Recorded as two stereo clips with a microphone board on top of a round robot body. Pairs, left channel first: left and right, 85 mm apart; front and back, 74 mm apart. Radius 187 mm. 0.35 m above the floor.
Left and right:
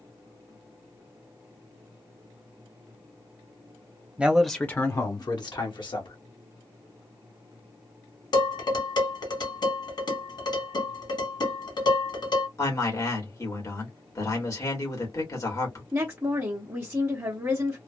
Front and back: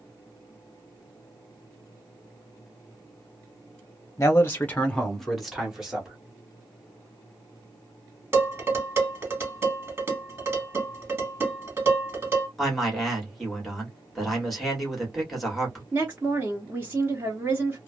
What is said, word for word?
Now let us return home, for it is time for supper. I might add, he went on, that I'm as handy with a pick as a harp. Next morning, we seem to have risen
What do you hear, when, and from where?
4.2 s a man speaking: 25° right, 0.9 m; by 6.2 s 100° left, 1.7 m
8.3 s dishes clattering: 120° left, 1.9 m
12.6 s a man speaking: 90° left, 1.8 m
15.9 s a woman speaking: 140° right, 1.4 m